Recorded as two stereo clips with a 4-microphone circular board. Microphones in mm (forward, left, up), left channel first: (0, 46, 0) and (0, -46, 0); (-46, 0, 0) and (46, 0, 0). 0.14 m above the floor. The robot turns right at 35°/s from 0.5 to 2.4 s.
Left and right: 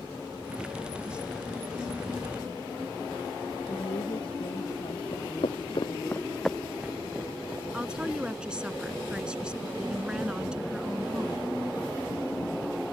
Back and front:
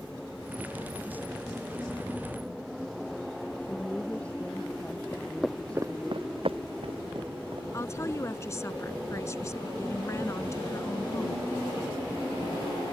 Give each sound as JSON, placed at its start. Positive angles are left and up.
{"t": 3.7, "sound": "a woman speaking", "azimuth_deg": 105}
{"t": 5.1, "sound": "footsteps", "azimuth_deg": 110}
{"t": 7.7, "sound": "a woman speaking", "azimuth_deg": -160}